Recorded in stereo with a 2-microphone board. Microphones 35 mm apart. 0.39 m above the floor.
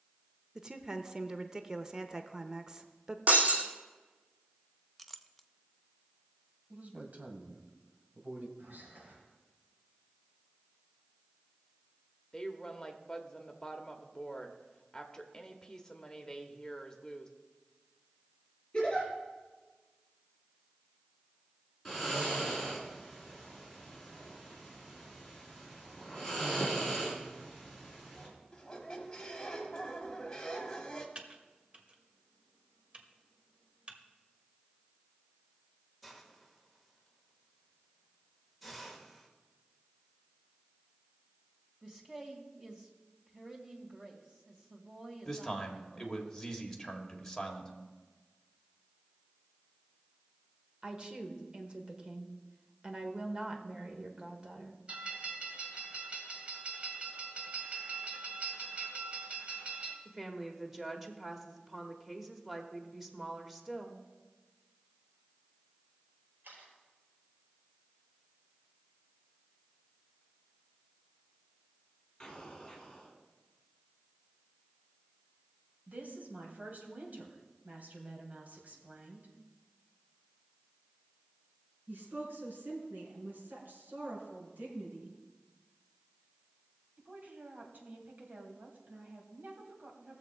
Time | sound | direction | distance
0.6 | a woman speaking | 20° right (ahead or behind) | 0.8 m
3.3 | breaking glass | 55° right (ahead or behind) | 2 m
5.0 | a clink | 5° left (ahead or behind) | 0.5 m
6.7 | a man speaking | 45° right (ahead or behind) | 1.9 m
8.6 | whispering | 55° right (ahead or behind) | 6 m
12.3 | a woman speaking | 20° left (ahead or behind) | 1.1 m
18.7 | a giggle | 30° left (ahead or behind) | 5.5 m
21.9 | snoring | 5° left (ahead or behind) | 4.5 m
28.5 | a squeak | 20° left (ahead or behind) | 1.7 m
31.1 | typing on a keyboard | 35° right (ahead or behind) | 1.3 m
36.0 | a hiss | centre (ahead or behind) | 1.3 m
41.8 | a man speaking | 35° right (ahead or behind) | 1.9 m
45.2 | a man speaking | 15° left (ahead or behind) | 1.8 m
50.8 | a woman speaking | 30° right (ahead or behind) | 1.5 m
54.9 | a bell | 40° right (ahead or behind) | 2.0 m
60.0 | a woman speaking | 10° right (ahead or behind) | 1.4 m
66.4 | a camera shutter | 85° right | 4.5 m
72.2 | an explosion | 15° left (ahead or behind) | 2.5 m
75.9 | a woman speaking | 55° right (ahead or behind) | 2.5 m
81.9 | a woman speaking | 65° right (ahead or behind) | 4.5 m
87.0 | a woman speaking | 60° right (ahead or behind) | 2.5 m